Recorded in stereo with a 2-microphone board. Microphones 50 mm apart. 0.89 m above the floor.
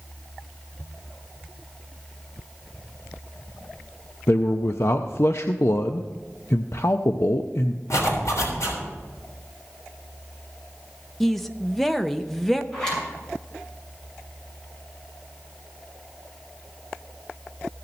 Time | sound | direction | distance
4.3 | a man speaking | 55° left (ahead or behind) | 0.5 m
7.9 | a zipper | 70° left (ahead or behind) | 3.5 m
11.2 | a woman speaking | centre (ahead or behind) | 0.6 m
12.7 | a zipper | 10° left (ahead or behind) | 6 m